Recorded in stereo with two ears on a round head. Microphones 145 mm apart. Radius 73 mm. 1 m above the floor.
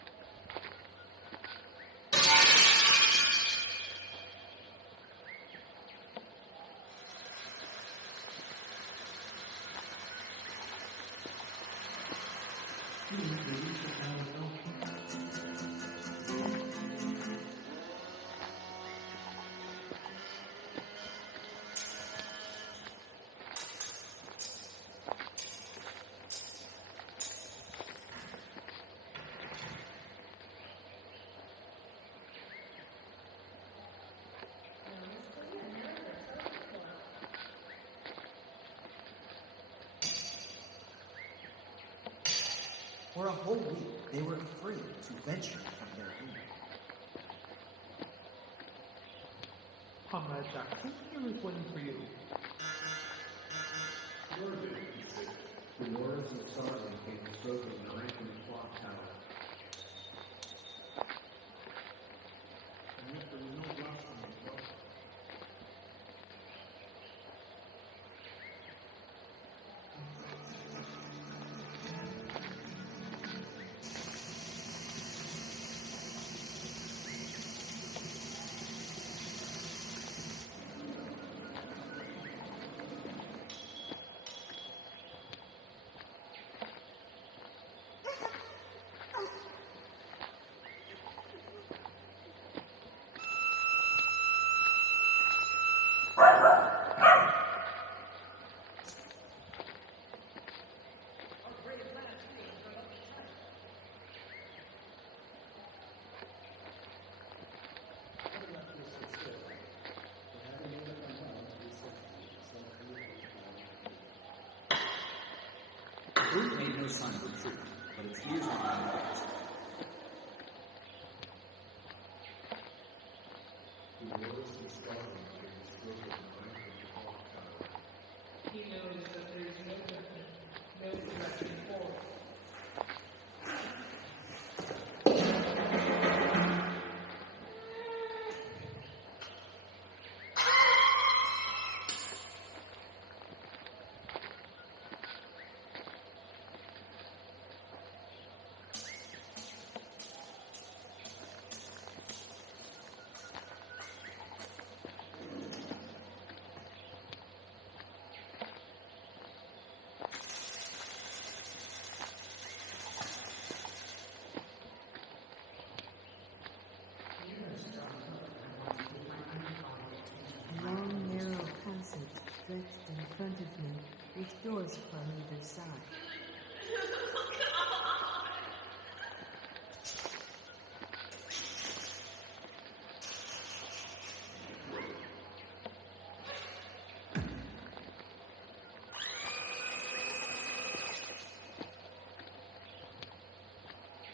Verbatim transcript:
For a whole week, they were free to venture from their room. Hamada, here is one for you. Worthy, he said. The words of Solomon came stroking the wrinkled clock tower. And yet there was no drops on the floor. The brute made no sign of retreat, but its ears were on the base. He knows his starting in the stroke of the wrinkled clock tower. He knows that there is no difference, no direction forward. Stretched in front of me, with doors upon either side.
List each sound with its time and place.
2.1 s breaking glass: 30° left (ahead or behind), 1.7 m
6.9 s sawing: 50° left (ahead or behind), 2.0 m
13.1 s a man speaking: 65° left (ahead or behind), 1.4 m
14.7 s a guitar: 20° left (ahead or behind), 1.2 m
17.5 s a blender: 70° right (ahead or behind), 0.8 m
21.8 s a camera shutter: 10° right (ahead or behind), 2.5 m
28.1 s a cupboard door: 30° right (ahead or behind), 2 m
34.8 s a woman speaking: 60° left (ahead or behind), 4 m
40.0 s breaking glass: 10° left (ahead or behind), 3.5 m
43.1 s a man speaking: 25° right (ahead or behind), 0.8 m
50.1 s a woman speaking: 10° left (ahead or behind), 0.8 m
52.6 s an alarm: 45° left (ahead or behind), 2.5 m
54.3 s a man speaking: 75° left (ahead or behind), 1.9 m
55.8 s a man speaking: 70° left (ahead or behind), 1.4 m
59.7 s a squeak: centre (ahead or behind), 0.7 m
63.0 s a man speaking: 15° left (ahead or behind), 1.3 m
69.9 s a guitar: 25° left (ahead or behind), 4 m
73.8 s frying: 25° left (ahead or behind), 0.7 m
80.5 s dishes clattering: 25° left (ahead or behind), 1.4 m
83.5 s a squeak: 5° left (ahead or behind), 2.5 m
88.0 s a gasp: 20° left (ahead or behind), 0.5 m
93.2 s a violin: 50° right (ahead or behind), 0.8 m
96.2 s a shout: 15° left (ahead or behind), 0.6 m
98.8 s a whoosh: 25° left (ahead or behind), 0.7 m
101.4 s a man speaking: 50° left (ahead or behind), 1.3 m
108.3 s a man speaking: 45° left (ahead or behind), 1.9 m
114.7 s a clap: 75° left (ahead or behind), 1.3 m
116.2 s a man speaking: 40° left (ahead or behind), 1.1 m
118.2 s laughter: 5° left (ahead or behind), 3 m
124.0 s a man speaking: 70° left (ahead or behind), 3.5 m
128.5 s a woman speaking: 35° left (ahead or behind), 4 m
130.9 s a zipper: 20° left (ahead or behind), 1.1 m
135.2 s knocking: 80° left, 4 m
137.3 s a cat meowing: 5° left (ahead or behind), 1.1 m
139.2 s a cough: 60° left (ahead or behind), 1.0 m
141.9 s cutlery clinking: 30° left (ahead or behind), 1.1 m
148.7 s a dropped coin: 10° left (ahead or behind), 1.9 m
155.1 s a drawer: 15° left (ahead or behind), 0.8 m
160.1 s frying: 75° left (ahead or behind), 2 m
163.0 s a splash: 35° left (ahead or behind), 1.0 m
167.2 s a woman speaking: 75° left (ahead or behind), 3.5 m
170.5 s a woman speaking: 15° left (ahead or behind), 0.5 m
175.9 s crying: 10° left (ahead or behind), 1.6 m
179.7 s tape being pulled: 55° left (ahead or behind), 4 m
184.2 s a zipper: 40° left (ahead or behind), 3.5 m
187.2 s a thud: 55° right (ahead or behind), 1.1 m
188.9 s a blender: 10° left (ahead or behind), 0.7 m